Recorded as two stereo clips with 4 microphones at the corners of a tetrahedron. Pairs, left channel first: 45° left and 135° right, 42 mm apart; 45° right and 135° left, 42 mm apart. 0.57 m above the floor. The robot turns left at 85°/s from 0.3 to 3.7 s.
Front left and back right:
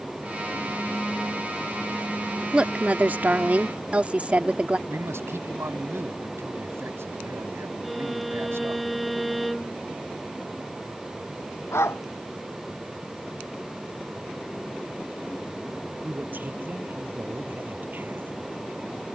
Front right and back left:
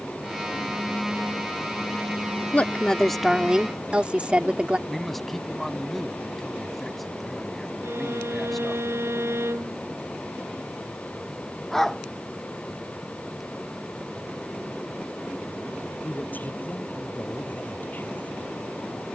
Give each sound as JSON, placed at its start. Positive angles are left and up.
{"t": 2.5, "sound": "a woman speaking", "azimuth_deg": -75}
{"t": 4.9, "sound": "a man speaking", "azimuth_deg": -130}
{"t": 7.8, "sound": "a violin", "azimuth_deg": 135}
{"t": 11.7, "sound": "a dog barking", "azimuth_deg": 40}
{"t": 16.0, "sound": "a man speaking", "azimuth_deg": -90}